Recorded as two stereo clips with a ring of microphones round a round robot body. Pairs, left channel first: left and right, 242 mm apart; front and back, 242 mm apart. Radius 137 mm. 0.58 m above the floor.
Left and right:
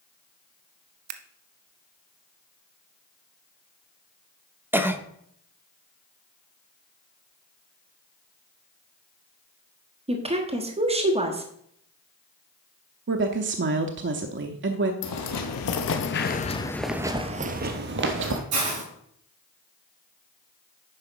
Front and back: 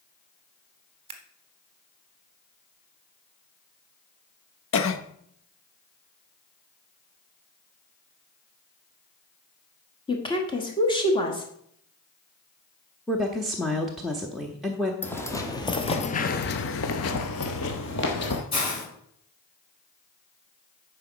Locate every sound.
1.1 s scissors: 110° right, 0.6 m
4.7 s a cough: 10° right, 1.1 m
10.1 s a woman speaking: 50° right, 1.3 m
13.1 s a woman speaking: 90° right, 0.8 m
15.0 s footsteps: 80° left, 1.5 m; by 18.4 s 55° right, 1.5 m
18.5 s a hiss: 70° right, 5.5 m